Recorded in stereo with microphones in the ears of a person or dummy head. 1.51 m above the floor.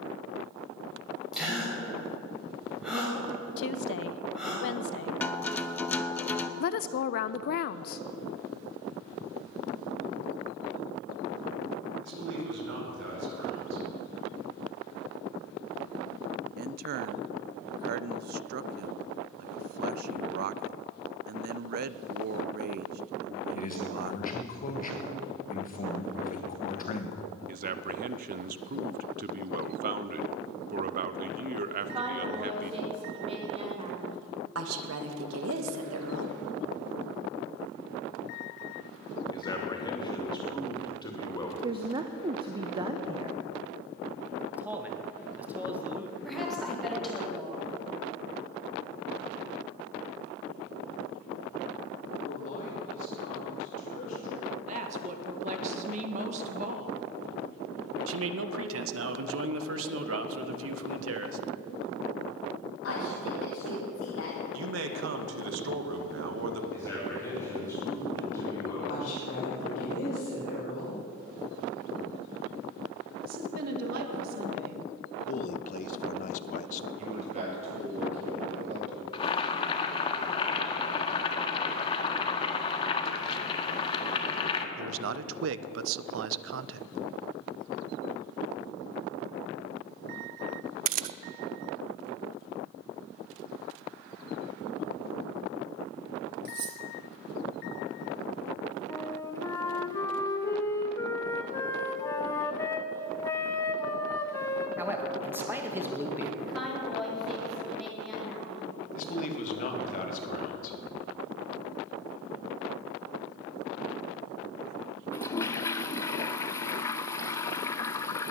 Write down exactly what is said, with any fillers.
Tuesday, Wednesday. Let us go around the grounds. This belief was not without its grounds. In turn, Cardinal struck him like a flashing rocket, and then red war raged. It is the marching closure in form of a quadrangle. His apprehensions proved to be well-founded. For about a year after the unhappy... I should rather think it is, said the Earl. His apprehensions proved to be well-founded. There's nothing to be done here. Tallman, as tall as Lou. Perhaps I'd better tell you all. That's what perplexes me most of all. She made no pretense now of enjoying the first snowdrops or the view from the terrace. I should think that she would see that. You may come to the storeroom now, or the... His apprehensions proved to be well. I should rather think it is, said the Earl. This has been a delightful Sunday. Bully place for a nice quiet sleep. He was back to work. There's not a twig, but supplies content. However, in spite of his blue beard, kind boy things would make me unhappy. This belief was not without its grounds.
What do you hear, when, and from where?
1.3 s a gasp: 5° right (ahead or behind), 6.5 m
3.6 s a woman speaking: 70° left (ahead or behind), 0.7 m
5.2 s a guitar: 10° left (ahead or behind), 0.8 m
6.6 s a woman speaking: 55° left (ahead or behind), 0.6 m
12.0 s a man speaking: 75° right (ahead or behind), 5.5 m
16.6 s a man speaking: 55° right (ahead or behind), 0.6 m
23.5 s a man speaking: 50° left (ahead or behind), 1.6 m
27.5 s a man speaking: 45° right (ahead or behind), 0.7 m
31.8 s a woman speaking: 30° right (ahead or behind), 2.5 m
34.5 s a woman speaking: 80° right, 2.5 m
39.3 s a man speaking: 25° left (ahead or behind), 2 m
41.6 s a woman speaking: 25° right (ahead or behind), 0.8 m
44.5 s a man speaking: 10° right (ahead or behind), 1.3 m
46.2 s a woman speaking: centre (ahead or behind), 3.5 m
52.2 s a man speaking: 45° left (ahead or behind), 2.5 m
54.7 s a woman speaking: 45° right (ahead or behind), 1.9 m
58.1 s a man speaking: 80° right, 1.6 m
62.8 s a woman speaking: 85° left, 2.5 m
64.5 s a man speaking: 75° right (ahead or behind), 2.0 m
66.7 s a man speaking: 15° left (ahead or behind), 5 m
68.9 s a woman speaking: 45° left (ahead or behind), 6.5 m
73.2 s a woman speaking: 55° right (ahead or behind), 1.9 m
75.2 s a man speaking: 45° left (ahead or behind), 1.0 m
77.0 s a man speaking: 40° right (ahead or behind), 6.5 m
79.1 s boiling: 30° left (ahead or behind), 1.3 m
84.8 s a man speaking: 80° right, 0.7 m
90.8 s a camera shutter: 45° right (ahead or behind), 0.6 m
96.5 s cutlery clinking: 60° right (ahead or behind), 1.3 m
98.9 s a flute: 20° left (ahead or behind), 1.5 m
104.8 s a man speaking: 10° right (ahead or behind), 2.0 m
106.4 s a woman speaking: centre (ahead or behind), 3.5 m
108.9 s a man speaking: 45° left (ahead or behind), 2.5 m
115.1 s a toilet flushing: 20° left (ahead or behind), 0.6 m